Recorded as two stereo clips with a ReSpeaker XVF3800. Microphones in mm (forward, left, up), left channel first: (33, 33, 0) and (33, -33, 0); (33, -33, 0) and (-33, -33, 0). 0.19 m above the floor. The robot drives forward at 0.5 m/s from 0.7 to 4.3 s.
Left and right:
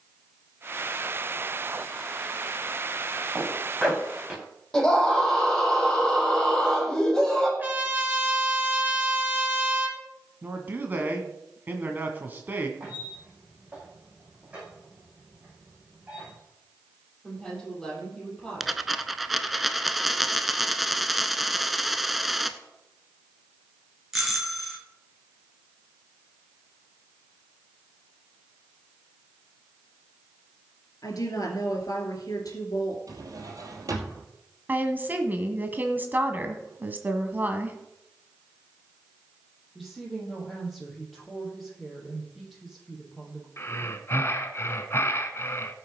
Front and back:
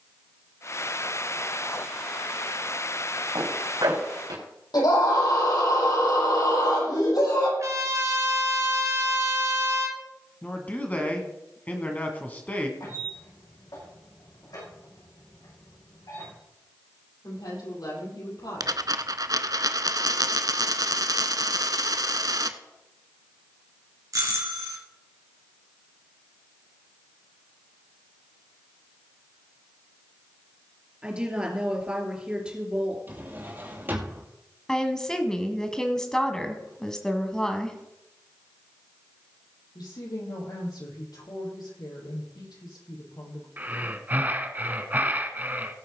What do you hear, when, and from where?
3.4 s a zipper: straight behind, 4 m
4.7 s a scream: 10° left, 8 m
7.6 s a trumpet: 150° right, 3 m
10.4 s a man speaking: 50° right, 1.8 m
12.8 s a squeak: 20° right, 5 m
17.2 s a woman speaking: 5° left, 7.5 m
18.6 s a dropped coin: straight behind, 0.6 m
24.1 s a doorbell: 170° right, 3 m
31.0 s a woman speaking: 105° left, 3 m
33.1 s a drawer: 120° right, 2.5 m
34.7 s a woman speaking: 70° right, 1.5 m
39.8 s a woman speaking: straight ahead, 5 m
43.6 s breathing: 125° left, 1.0 m